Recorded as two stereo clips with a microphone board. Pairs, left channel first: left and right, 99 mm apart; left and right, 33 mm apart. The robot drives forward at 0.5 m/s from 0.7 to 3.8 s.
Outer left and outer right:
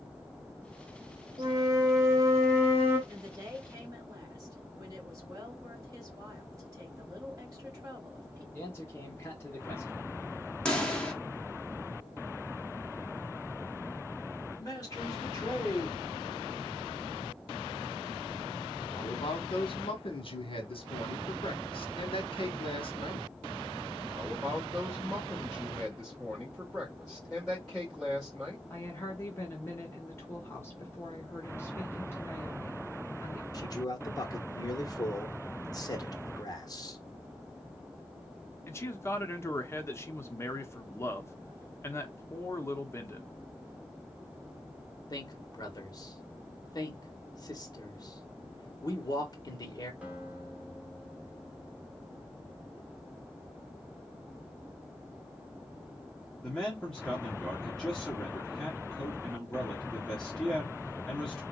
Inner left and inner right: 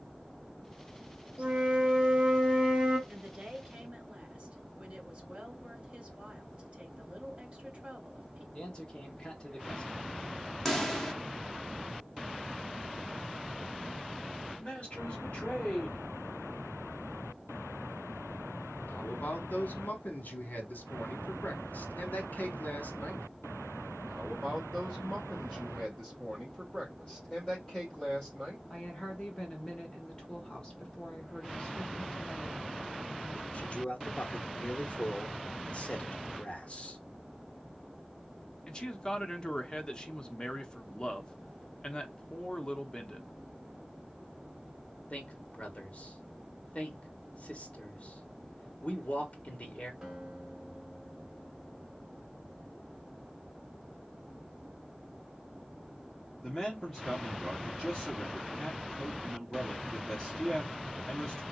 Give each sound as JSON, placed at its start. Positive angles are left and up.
{"t": 1.4, "sound": "a flute", "side_deg": -45, "distance_m": 0.9}
{"t": 3.1, "sound": "a woman speaking", "side_deg": -40, "distance_m": 1.6}
{"t": 8.5, "sound": "a man speaking", "side_deg": 25, "distance_m": 1.5}
{"t": 10.7, "sound": "a pop", "side_deg": 10, "distance_m": 1.0}
{"t": 14.6, "sound": "a man speaking", "side_deg": 35, "distance_m": 2.0}
{"t": 18.9, "sound": "a man speaking", "side_deg": 65, "distance_m": 1.3}
{"t": 24.1, "sound": "a man speaking", "side_deg": 0, "distance_m": 2.0}
{"t": 28.7, "sound": "a woman speaking", "side_deg": 25, "distance_m": 1.3}
{"t": 33.5, "sound": "a man speaking", "side_deg": 40, "distance_m": 1.3}
{"t": 38.7, "sound": "a man speaking", "side_deg": 25, "distance_m": 0.7}
{"t": 45.1, "sound": "a man speaking", "side_deg": 40, "distance_m": 1.4}
{"t": 50.0, "sound": "a guitar", "side_deg": -15, "distance_m": 1.7}
{"t": 56.4, "sound": "a man speaking", "side_deg": 5, "distance_m": 1.3}